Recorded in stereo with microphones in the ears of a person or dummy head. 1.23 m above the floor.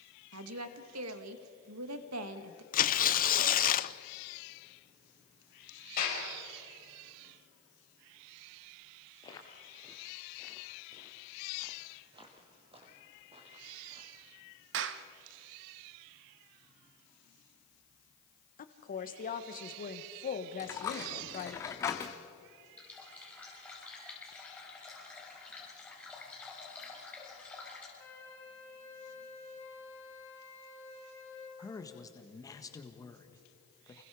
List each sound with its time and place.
0.3 s a woman speaking: 80° right, 1.4 m
2.7 s tearing paper: 40° left (ahead or behind), 0.6 m
6.0 s a clap: 45° left (ahead or behind), 6.5 m
9.2 s footsteps: 20° left (ahead or behind), 1.4 m; by 14.1 s 30° right (ahead or behind), 4 m
14.7 s a clap: 65° right (ahead or behind), 0.8 m
18.6 s a woman speaking: 40° left (ahead or behind), 1.4 m
20.6 s a dropped coin: 10° left (ahead or behind), 0.8 m
22.8 s a running tap: 5° left (ahead or behind), 5 m
28.0 s a flute: 15° left (ahead or behind), 6 m
31.6 s a man speaking: 15° left (ahead or behind), 1.5 m